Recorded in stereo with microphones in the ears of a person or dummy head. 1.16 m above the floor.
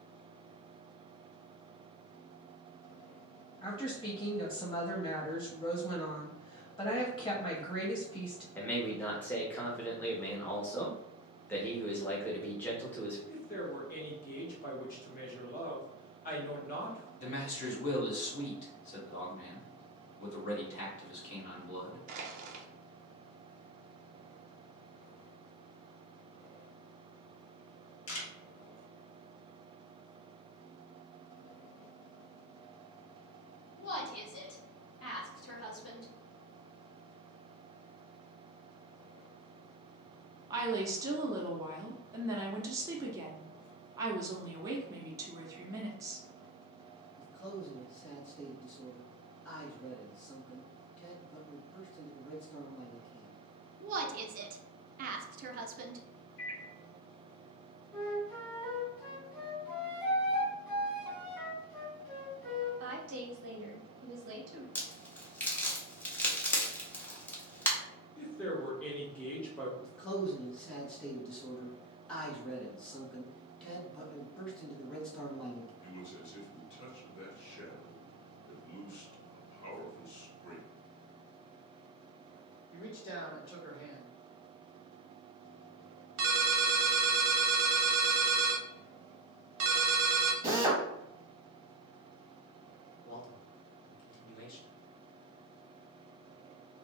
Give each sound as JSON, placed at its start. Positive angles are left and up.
{"t": 3.6, "sound": "a woman speaking", "side_deg": 25, "distance_m": 1.0}
{"t": 8.6, "sound": "a man speaking", "side_deg": 10, "distance_m": 0.5}
{"t": 13.3, "sound": "a woman speaking", "side_deg": 40, "distance_m": 0.8}
{"t": 17.2, "sound": "a man speaking", "side_deg": 45, "distance_m": 1.6}
{"t": 22.1, "sound": "crushing", "side_deg": -45, "distance_m": 0.5}
{"t": 28.1, "sound": "a camera shutter", "side_deg": 75, "distance_m": 0.9}
{"t": 33.8, "sound": "a woman speaking", "side_deg": 65, "distance_m": 1.0}
{"t": 40.5, "sound": "a woman speaking", "side_deg": -20, "distance_m": 0.5}
{"t": 47.2, "sound": "a man speaking", "side_deg": 10, "distance_m": 1.3}
{"t": 53.8, "sound": "a woman speaking", "side_deg": -45, "distance_m": 0.5}
{"t": 56.4, "sound": "a microwave", "side_deg": 55, "distance_m": 0.8}
{"t": 57.9, "sound": "a flute", "side_deg": 20, "distance_m": 1.7}
{"t": 62.8, "sound": "a woman speaking", "side_deg": -80, "distance_m": 0.8}
{"t": 64.8, "sound": "a crack", "side_deg": 10, "distance_m": 0.6}
{"t": 68.2, "sound": "a woman speaking", "side_deg": 10, "distance_m": 0.8}
{"t": 69.8, "sound": "a man speaking", "side_deg": 5, "distance_m": 1.2}
{"t": 75.8, "sound": "a man speaking", "side_deg": 60, "distance_m": 1.4}
{"t": 82.7, "sound": "a man speaking", "side_deg": 25, "distance_m": 1.2}
{"t": 86.2, "sound": "a ringtone", "side_deg": -70, "distance_m": 0.6}
{"t": 90.4, "sound": "a drill", "side_deg": -20, "distance_m": 0.8}
{"t": 93.0, "sound": "a man speaking", "side_deg": 50, "distance_m": 1.1}